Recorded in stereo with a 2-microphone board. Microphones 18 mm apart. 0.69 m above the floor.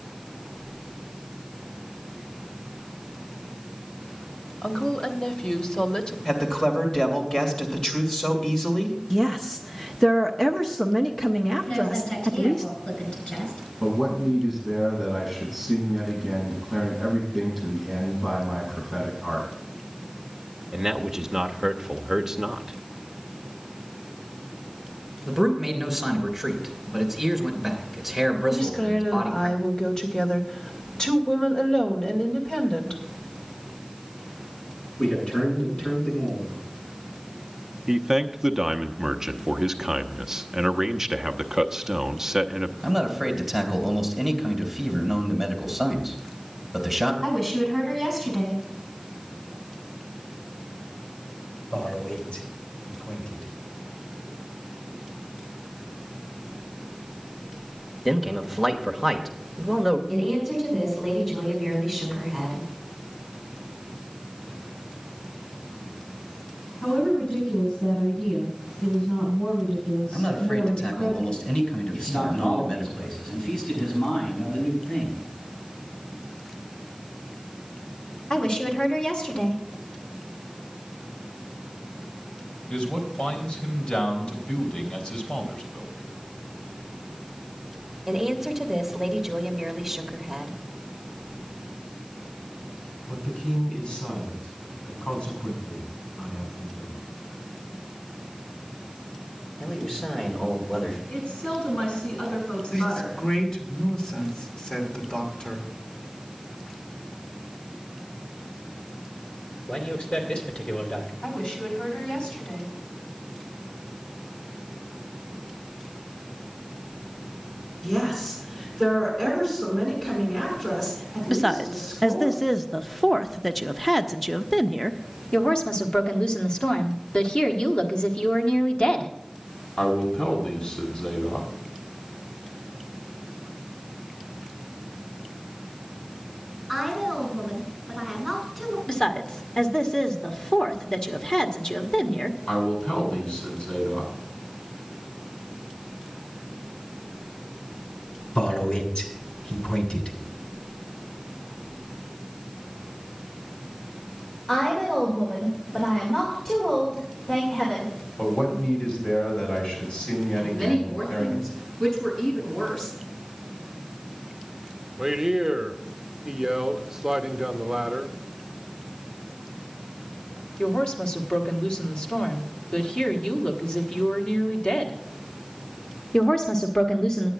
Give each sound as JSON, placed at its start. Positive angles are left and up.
{"t": 4.6, "sound": "a woman speaking", "side_deg": 35, "distance_m": 0.9}
{"t": 6.2, "sound": "a man speaking", "side_deg": 40, "distance_m": 2.5}
{"t": 9.1, "sound": "a woman speaking", "side_deg": 20, "distance_m": 0.7}
{"t": 11.7, "sound": "a woman speaking", "side_deg": 65, "distance_m": 4.5}
{"t": 13.8, "sound": "a man speaking", "side_deg": 10, "distance_m": 6.0}
{"t": 20.7, "sound": "a man speaking", "side_deg": -20, "distance_m": 0.7}
{"t": 25.3, "sound": "a man speaking", "side_deg": 0, "distance_m": 2.5}
{"t": 28.5, "sound": "a woman speaking", "side_deg": 45, "distance_m": 2.0}
{"t": 35.0, "sound": "a man speaking", "side_deg": 70, "distance_m": 7.5}
{"t": 37.9, "sound": "a man speaking", "side_deg": -25, "distance_m": 0.6}
{"t": 42.8, "sound": "a man speaking", "side_deg": 5, "distance_m": 2.5}
{"t": 47.2, "sound": "a woman speaking", "side_deg": 20, "distance_m": 6.0}
{"t": 51.7, "sound": "a man speaking", "side_deg": 75, "distance_m": 4.0}
{"t": 58.0, "sound": "a man speaking", "side_deg": 5, "distance_m": 1.1}
{"t": 60.1, "sound": "a woman speaking", "side_deg": 25, "distance_m": 4.5}
{"t": 66.8, "sound": "a woman speaking", "side_deg": 70, "distance_m": 4.5}
{"t": 70.1, "sound": "a man speaking", "side_deg": 65, "distance_m": 3.0}
{"t": 71.9, "sound": "a man speaking", "side_deg": 55, "distance_m": 5.5}
{"t": 78.3, "sound": "a woman speaking", "side_deg": 60, "distance_m": 2.0}
{"t": 82.7, "sound": "a man speaking", "side_deg": 75, "distance_m": 3.5}
{"t": 88.1, "sound": "a woman speaking", "side_deg": -5, "distance_m": 1.4}
{"t": 93.1, "sound": "a woman speaking", "side_deg": 75, "distance_m": 5.0}
{"t": 99.6, "sound": "a man speaking", "side_deg": 50, "distance_m": 2.5}
{"t": 101.1, "sound": "a woman speaking", "side_deg": 75, "distance_m": 6.5}
{"t": 102.7, "sound": "a man speaking", "side_deg": 60, "distance_m": 2.5}
{"t": 109.7, "sound": "a man speaking", "side_deg": 70, "distance_m": 2.5}
{"t": 111.2, "sound": "a woman speaking", "side_deg": 75, "distance_m": 4.5}
{"t": 117.8, "sound": "a woman speaking", "side_deg": 30, "distance_m": 6.0}
{"t": 121.3, "sound": "a woman speaking", "side_deg": 5, "distance_m": 0.6}
{"t": 125.3, "sound": "a woman speaking", "side_deg": 65, "distance_m": 1.3}
{"t": 129.8, "sound": "a man speaking", "side_deg": 50, "distance_m": 1.8}
{"t": 136.7, "sound": "a woman speaking", "side_deg": 15, "distance_m": 6.0}
{"t": 138.9, "sound": "a woman speaking", "side_deg": 45, "distance_m": 1.1}
{"t": 142.5, "sound": "a man speaking", "side_deg": 85, "distance_m": 5.0}
{"t": 148.3, "sound": "a man speaking", "side_deg": 60, "distance_m": 3.0}
{"t": 154.5, "sound": "a woman speaking", "side_deg": 45, "distance_m": 3.0}
{"t": 158.2, "sound": "a man speaking", "side_deg": 75, "distance_m": 4.5}
{"t": 160.4, "sound": "a woman speaking", "side_deg": 45, "distance_m": 7.5}
{"t": 165.0, "sound": "a man speaking", "side_deg": -30, "distance_m": 1.0}
{"t": 170.6, "sound": "a woman speaking", "side_deg": 65, "distance_m": 1.4}
{"t": 176.1, "sound": "a woman speaking", "side_deg": 45, "distance_m": 0.9}